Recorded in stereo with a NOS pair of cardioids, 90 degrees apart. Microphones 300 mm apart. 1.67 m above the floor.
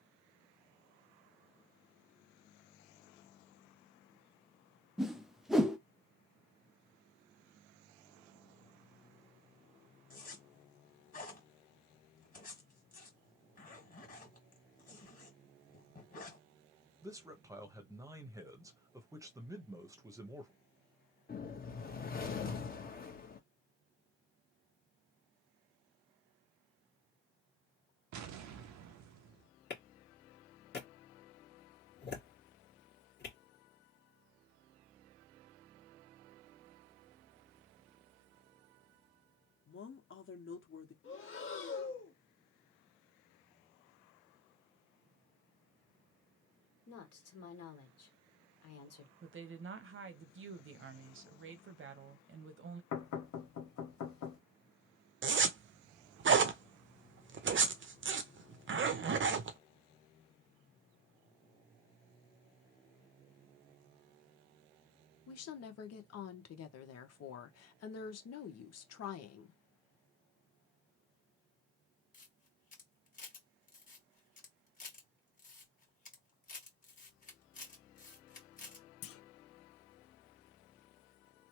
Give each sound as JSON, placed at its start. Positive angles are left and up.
{"t": 5.0, "sound": "a whoosh", "azimuth_deg": 0, "distance_m": 0.6}
{"t": 10.1, "sound": "a zipper", "azimuth_deg": 30, "distance_m": 1.9}
{"t": 17.0, "sound": "a man speaking", "azimuth_deg": -10, "distance_m": 1.0}
{"t": 21.3, "sound": "a whoosh", "azimuth_deg": 30, "distance_m": 1.1}
{"t": 28.1, "sound": "an explosion", "azimuth_deg": -65, "distance_m": 0.7}
{"t": 29.7, "sound": "a clap", "azimuth_deg": 35, "distance_m": 1.5}
{"t": 39.7, "sound": "a woman speaking", "azimuth_deg": 45, "distance_m": 1.4}
{"t": 41.0, "sound": "breathing", "azimuth_deg": 40, "distance_m": 1.4}
{"t": 46.9, "sound": "a woman speaking", "azimuth_deg": 55, "distance_m": 1.5}
{"t": 49.2, "sound": "a woman speaking", "azimuth_deg": -45, "distance_m": 0.9}
{"t": 52.9, "sound": "knocking", "azimuth_deg": 70, "distance_m": 1.5}
{"t": 55.2, "sound": "a zipper", "azimuth_deg": -40, "distance_m": 0.8}
{"t": 65.3, "sound": "a woman speaking", "azimuth_deg": 55, "distance_m": 0.9}
{"t": 72.1, "sound": "a camera shutter", "azimuth_deg": 25, "distance_m": 1.6}
{"t": 79.0, "sound": "a clunk", "azimuth_deg": 50, "distance_m": 0.5}